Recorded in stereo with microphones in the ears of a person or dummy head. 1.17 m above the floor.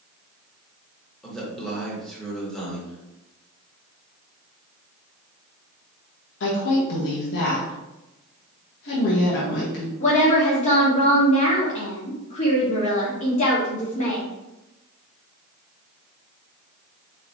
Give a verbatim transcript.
Dat blijft zullen dan. I quite believe that. Henrietta might be. Whatever has gone wrong now, Anne? Queried Marilla in doubt and dismay.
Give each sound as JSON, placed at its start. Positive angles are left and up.
{"t": 1.2, "sound": "a man speaking", "side_deg": 0, "distance_m": 1.5}
{"t": 6.4, "sound": "a woman speaking", "side_deg": 65, "distance_m": 1.0}
{"t": 10.0, "sound": "a woman speaking", "side_deg": 40, "distance_m": 1.5}